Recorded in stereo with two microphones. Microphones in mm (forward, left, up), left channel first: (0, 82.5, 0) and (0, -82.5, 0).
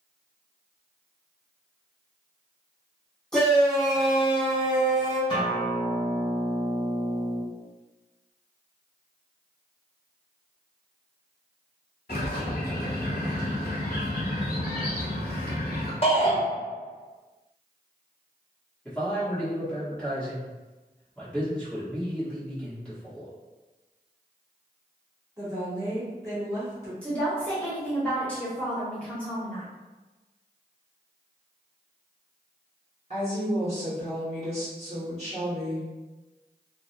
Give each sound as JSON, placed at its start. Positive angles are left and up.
{"t": 3.3, "sound": "a shout", "side_deg": 5, "distance_m": 1.0}
{"t": 5.3, "sound": "a guitar", "side_deg": 30, "distance_m": 1.5}
{"t": 12.1, "sound": "a bird", "side_deg": 70, "distance_m": 0.9}
{"t": 16.0, "sound": "a shout", "side_deg": 35, "distance_m": 1.1}
{"t": 18.9, "sound": "a man speaking", "side_deg": 5, "distance_m": 1.2}
{"t": 25.4, "sound": "a woman speaking", "side_deg": -20, "distance_m": 1.6}
{"t": 27.0, "sound": "a woman speaking", "side_deg": 10, "distance_m": 0.8}
{"t": 33.1, "sound": "a woman speaking", "side_deg": -40, "distance_m": 1.5}